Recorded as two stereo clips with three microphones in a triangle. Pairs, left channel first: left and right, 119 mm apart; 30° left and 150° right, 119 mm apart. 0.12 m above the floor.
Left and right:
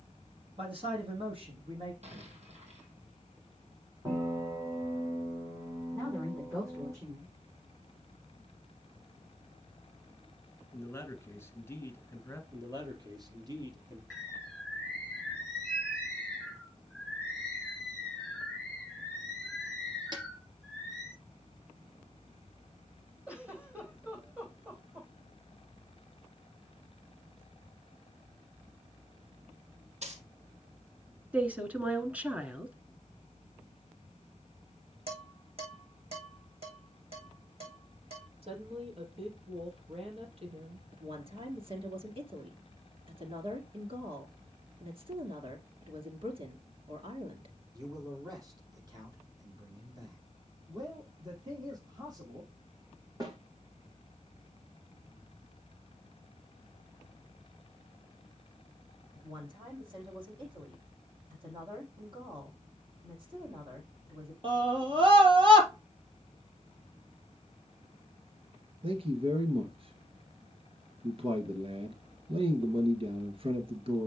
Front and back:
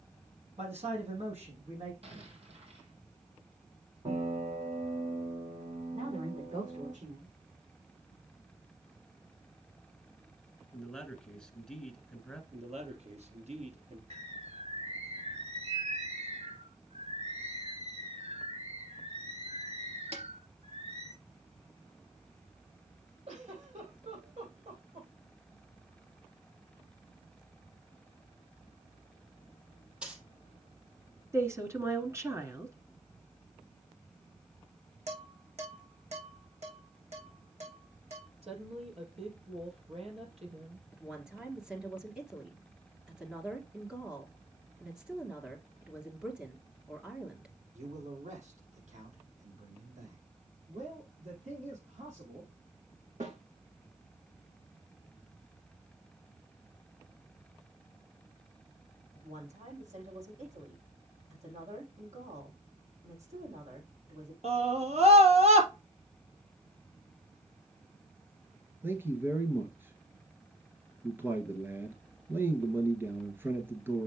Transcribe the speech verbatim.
By the side of emotion, we make... Now they're into ghost watching. In the latter case, indeed, and perhaps in the latter case, indeed, and... Say so to my own child? Suddenly, a big wolf ran up to him. One time, the center was in Italy. At another, in Gaul. And at still another, it was in Britain or Ireland. You will arrest the Count and bring him back. Well, the thing is possible. One time, the center was in Italy. At another, in Gaul. And at still another, it was in... Oh! Thank you very much, replied the lad, laying the money down in front of the door.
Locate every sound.
0.6 s a man speaking: 130° right, 5 m
2.0 s an explosion: 115° right, 3 m
4.0 s a piano: 145° right, 3 m
5.9 s a woman speaking: 155° right, 4.5 m
10.7 s a man speaking: 105° left, 1.6 m
12.5 s a man speaking: 145° right, 2.5 m
14.1 s a bird: 175° right, 4 m
20.1 s a snare drum: 135° right, 3 m
23.3 s a giggle: 170° right, 3 m
30.0 s a dropped coin: 70° right, 2.0 m
31.3 s a woman speaking: 150° right, 1.3 m
35.1 s dishes clattering: 125° right, 4.5 m
38.4 s a woman speaking: 125° right, 3 m
40.9 s a woman speaking: 70° right, 2.5 m
47.7 s a man speaking: 145° right, 5 m
50.7 s a man speaking: 150° right, 4 m
53.2 s a snare drum: 145° right, 5.5 m
59.1 s a woman speaking: 135° right, 6 m
64.4 s a scream: 135° right, 3.5 m
68.8 s a man speaking: 80° right, 1.6 m